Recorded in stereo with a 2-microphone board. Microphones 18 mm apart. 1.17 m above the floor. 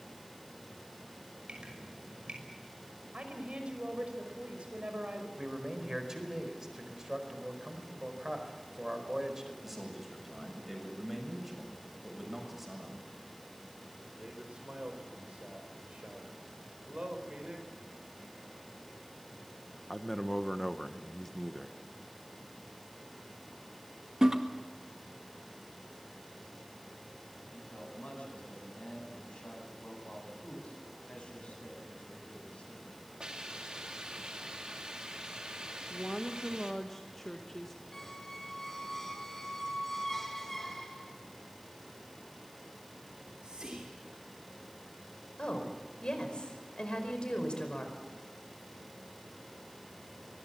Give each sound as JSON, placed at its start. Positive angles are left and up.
{"t": 1.5, "sound": "dripping", "side_deg": -70, "distance_m": 6.0}
{"t": 3.1, "sound": "a woman speaking", "side_deg": -80, "distance_m": 5.0}
{"t": 5.4, "sound": "a man speaking", "side_deg": -30, "distance_m": 4.5}
{"t": 9.6, "sound": "a man speaking", "side_deg": -10, "distance_m": 7.0}
{"t": 14.2, "sound": "a man speaking", "side_deg": -85, "distance_m": 5.5}
{"t": 19.9, "sound": "a man speaking", "side_deg": 15, "distance_m": 1.0}
{"t": 24.2, "sound": "a toilet flushing", "side_deg": -30, "distance_m": 1.9}
{"t": 27.5, "sound": "a man speaking", "side_deg": 85, "distance_m": 7.5}
{"t": 33.2, "sound": "a hiss", "side_deg": -50, "distance_m": 3.0}
{"t": 35.9, "sound": "a woman speaking", "side_deg": 20, "distance_m": 1.5}
{"t": 37.9, "sound": "a squeak", "side_deg": 15, "distance_m": 3.0}
{"t": 43.1, "sound": "whispering", "side_deg": -55, "distance_m": 2.5}
{"t": 45.4, "sound": "a woman speaking", "side_deg": 60, "distance_m": 5.0}